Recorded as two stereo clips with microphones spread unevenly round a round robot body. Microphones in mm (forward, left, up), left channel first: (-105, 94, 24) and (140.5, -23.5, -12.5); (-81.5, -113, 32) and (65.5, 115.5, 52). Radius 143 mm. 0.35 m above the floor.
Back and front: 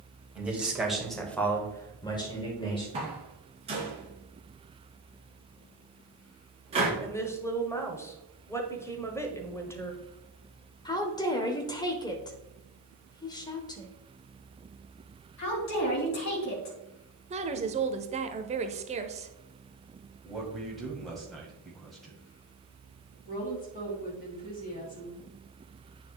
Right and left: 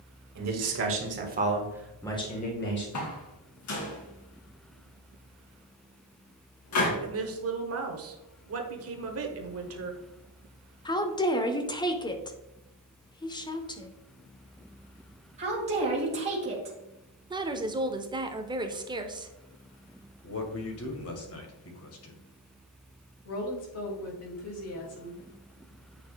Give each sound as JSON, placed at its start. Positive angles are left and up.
{"t": 0.3, "sound": "a man speaking", "azimuth_deg": 50, "distance_m": 2.5}
{"t": 2.9, "sound": "a door slam", "azimuth_deg": -95, "distance_m": 3.0}
{"t": 7.0, "sound": "a woman speaking", "azimuth_deg": 70, "distance_m": 1.3}
{"t": 10.8, "sound": "a woman speaking", "azimuth_deg": -135, "distance_m": 0.9}
{"t": 15.4, "sound": "a woman speaking", "azimuth_deg": 125, "distance_m": 2.5}
{"t": 17.3, "sound": "a woman speaking", "azimuth_deg": -10, "distance_m": 0.9}
{"t": 20.2, "sound": "a man speaking", "azimuth_deg": -110, "distance_m": 2.0}
{"t": 23.2, "sound": "a woman speaking", "azimuth_deg": -140, "distance_m": 3.0}